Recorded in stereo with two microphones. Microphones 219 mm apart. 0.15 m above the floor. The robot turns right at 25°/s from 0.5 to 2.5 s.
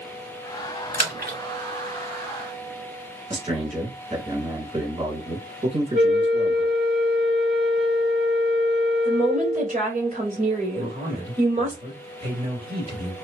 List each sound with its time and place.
0.9 s a splash: 40° right (ahead or behind), 2 m
3.3 s a man speaking: 30° right (ahead or behind), 1.2 m
5.9 s a flute: 30° right (ahead or behind), 2 m
9.1 s a woman speaking: 40° right (ahead or behind), 1.4 m
10.8 s a man speaking: 35° right (ahead or behind), 1.6 m